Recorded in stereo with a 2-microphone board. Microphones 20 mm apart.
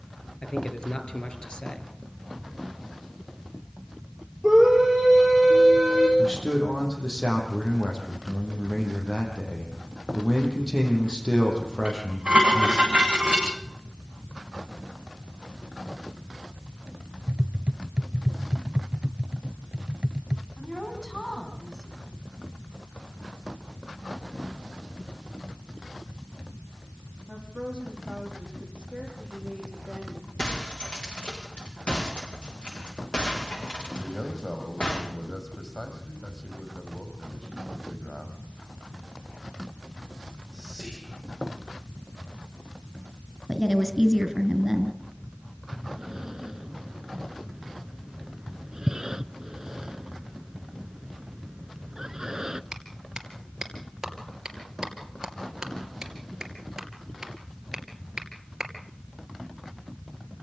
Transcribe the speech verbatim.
I think it is not too much to say. We stood on to the southward and westward during the remainder of that day, the wind continuing still to freshen. Frozen houses could scarcely be made to bend. The young fellow, well, that's precisely as he would have walked on the sheet of the ground. See. But yet it was easier for him then.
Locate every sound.
0.4 s a man speaking: 55° left (ahead or behind), 2.5 m
4.4 s a scream: 20° right (ahead or behind), 3 m
6.2 s a man speaking: 40° left (ahead or behind), 5 m
11.8 s dishes clattering: 50° right (ahead or behind), 8.5 m
17.3 s tapping: 55° right (ahead or behind), 0.6 m
20.6 s a woman speaking: 35° left (ahead or behind), 5.5 m
27.3 s a woman speaking: 40° right (ahead or behind), 6.5 m
30.4 s breaking glass: 90° left, 9 m
34.0 s a man speaking: 30° left (ahead or behind), 4.5 m
40.5 s whispering: 35° right (ahead or behind), 3.5 m
43.5 s a woman speaking: 25° right (ahead or behind), 2 m
45.7 s breathing: 35° right (ahead or behind), 0.5 m
52.7 s a clap: 35° right (ahead or behind), 2.5 m